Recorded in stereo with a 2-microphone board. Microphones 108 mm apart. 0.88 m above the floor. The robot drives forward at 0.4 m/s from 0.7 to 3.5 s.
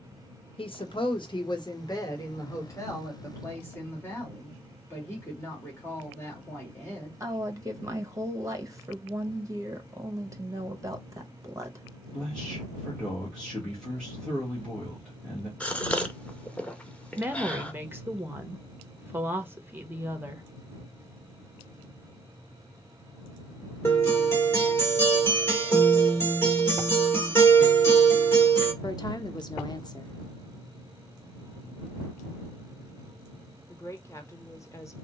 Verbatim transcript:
He supposed he was in bed in the hotel at the place in the valley, but he could not recall that white head. Oh, I'd give my whole life for one year only to know about that blood. Flesh for dogs should be first thoroughly boiled, and then... Memory makes the one, philosophy the other. For a time there was no answer. The great captain was as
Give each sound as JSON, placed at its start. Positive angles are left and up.
{"t": 0.6, "sound": "a woman speaking", "side_deg": 55, "distance_m": 0.7}
{"t": 7.2, "sound": "a woman speaking", "side_deg": -30, "distance_m": 0.6}
{"t": 12.1, "sound": "a man speaking", "side_deg": 10, "distance_m": 1.2}
{"t": 15.6, "sound": "a gasp", "side_deg": 10, "distance_m": 0.6}
{"t": 17.2, "sound": "a woman speaking", "side_deg": -20, "distance_m": 0.7}
{"t": 23.8, "sound": "a guitar", "side_deg": 20, "distance_m": 1.4}
{"t": 28.8, "sound": "a woman speaking", "side_deg": 40, "distance_m": 0.5}
{"t": 33.7, "sound": "a woman speaking", "side_deg": 30, "distance_m": 0.7}